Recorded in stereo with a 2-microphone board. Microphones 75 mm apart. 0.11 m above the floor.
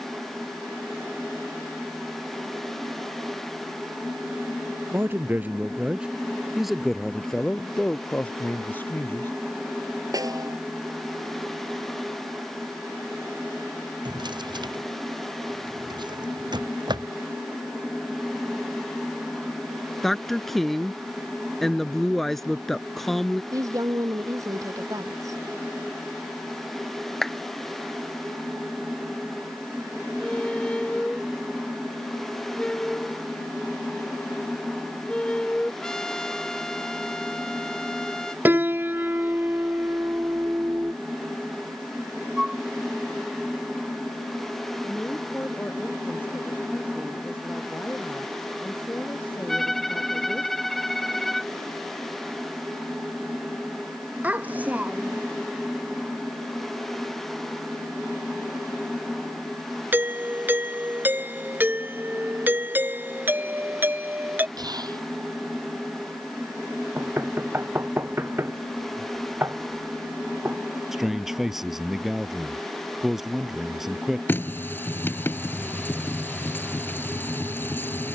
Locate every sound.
4.9 s a man speaking: 30° right (ahead or behind); by 9.3 s 30° left (ahead or behind)
10.1 s a snare drum: 55° right (ahead or behind)
14.1 s a drawer: 70° right (ahead or behind)
20.0 s a woman speaking: 5° left (ahead or behind)
23.5 s a woman speaking: 45° right (ahead or behind)
27.2 s a clap: 5° left (ahead or behind)
30.2 s a squeak: 10° left (ahead or behind)
35.8 s a trumpet: 5° left (ahead or behind)
38.5 s a piano: 25° right (ahead or behind)
42.4 s a flute: 5° right (ahead or behind)
44.8 s a woman speaking: 20° left (ahead or behind)
49.5 s a violin: 5° left (ahead or behind)
54.2 s a child speaking: 20° right (ahead or behind)
59.9 s a doorbell: 25° right (ahead or behind)
64.6 s whispering: 60° right (ahead or behind)
67.0 s knocking: 30° right (ahead or behind)
70.9 s a man speaking: 5° right (ahead or behind)
74.3 s a running tap: 25° left (ahead or behind)